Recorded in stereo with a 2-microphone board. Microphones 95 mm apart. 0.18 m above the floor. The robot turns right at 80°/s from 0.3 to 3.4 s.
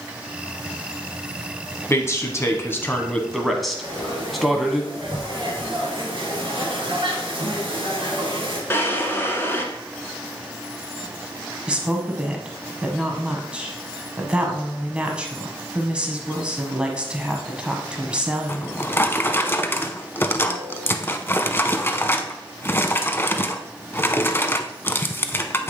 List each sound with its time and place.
1.9 s a man speaking: 25° left (ahead or behind), 1.1 m; by 4.8 s centre (ahead or behind), 1.1 m
3.8 s frying: 60° right (ahead or behind), 3 m
8.7 s a drawer: 25° left (ahead or behind), 1.1 m
11.7 s a woman speaking: 10° right (ahead or behind), 1.2 m
18.5 s a drawer: 25° left (ahead or behind), 0.6 m